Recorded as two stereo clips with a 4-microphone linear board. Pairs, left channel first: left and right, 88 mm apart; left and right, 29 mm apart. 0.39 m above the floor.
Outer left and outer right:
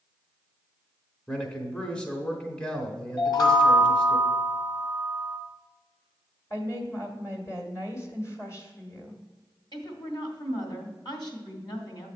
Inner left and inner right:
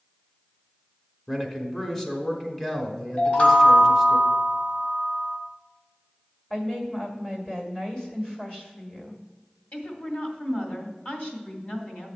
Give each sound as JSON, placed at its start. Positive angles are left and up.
{"t": 1.3, "sound": "a man speaking", "side_deg": 10, "distance_m": 1.2}
{"t": 3.2, "sound": "a chime", "side_deg": 50, "distance_m": 1.5}
{"t": 6.5, "sound": "a woman speaking", "side_deg": 35, "distance_m": 1.9}
{"t": 9.7, "sound": "a woman speaking", "side_deg": 60, "distance_m": 2.0}